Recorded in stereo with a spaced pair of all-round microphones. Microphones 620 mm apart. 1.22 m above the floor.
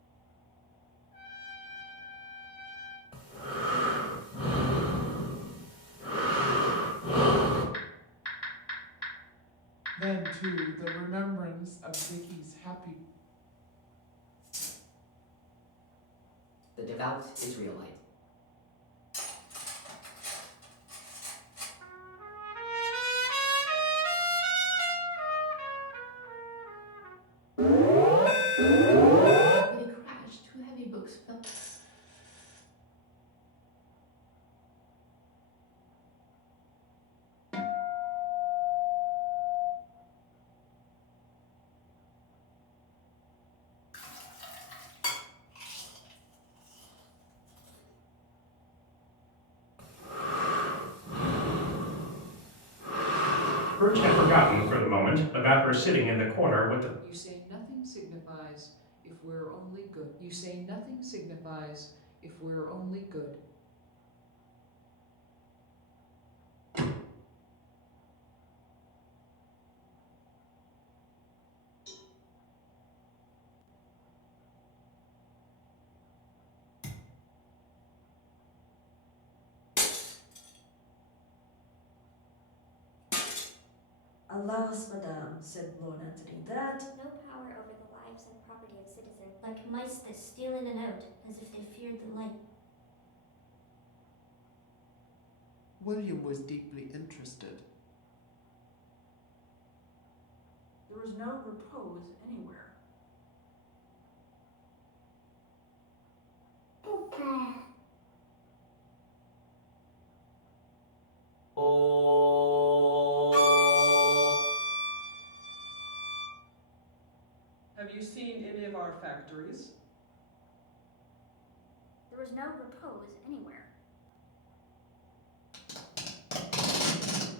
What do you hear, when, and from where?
1.1 s a trumpet: 60° left (ahead or behind), 1.0 m
3.1 s breathing: 10° left (ahead or behind), 1.4 m
7.7 s typing on a keyboard: 40° left (ahead or behind), 2.0 m
9.9 s a woman speaking: 65° left (ahead or behind), 1.5 m
11.9 s crumpling: 30° left (ahead or behind), 1.0 m
16.8 s a man speaking: 55° left (ahead or behind), 1.5 m
19.1 s cutlery clinking: 60° left (ahead or behind), 1.3 m
21.8 s a trumpet: 30° right (ahead or behind), 0.5 m
27.6 s an alarm: 65° left (ahead or behind), 1.6 m
29.7 s a woman speaking: 75° left (ahead or behind), 1.7 m
31.4 s a dropped coin: 25° left (ahead or behind), 2 m
37.5 s a guitar: centre (ahead or behind), 0.8 m
43.9 s dishes clattering: 40° left (ahead or behind), 0.6 m
45.5 s chewing: 20° left (ahead or behind), 1.3 m
49.8 s breathing: centre (ahead or behind), 1.3 m
53.8 s a man speaking: 80° left, 2 m
57.0 s a woman speaking: 25° right (ahead or behind), 0.8 m
60.2 s a woman speaking: 15° right (ahead or behind), 0.8 m
66.7 s a door slam: 50° right (ahead or behind), 0.9 m
71.9 s a cowbell: 75° left (ahead or behind), 1.8 m
76.8 s a thud: 40° left (ahead or behind), 1.4 m
79.8 s breaking glass: 30° left (ahead or behind), 0.6 m
84.3 s a woman speaking: 60° left (ahead or behind), 1.8 m
87.0 s a woman speaking: 10° left (ahead or behind), 1.0 m
89.4 s a woman speaking: 40° left (ahead or behind), 1.2 m
95.8 s a woman speaking: 40° left (ahead or behind), 0.6 m
100.9 s a woman speaking: 70° left (ahead or behind), 1.3 m
106.8 s a child speaking: 5° left (ahead or behind), 1.0 m
111.6 s singing: 50° left (ahead or behind), 1.3 m
113.3 s a violin: 70° left (ahead or behind), 1.9 m
117.8 s a woman speaking: 50° right (ahead or behind), 1.0 m
122.1 s a woman speaking: 55° left (ahead or behind), 0.7 m
125.5 s tape being pulled: 50° left (ahead or behind), 1.0 m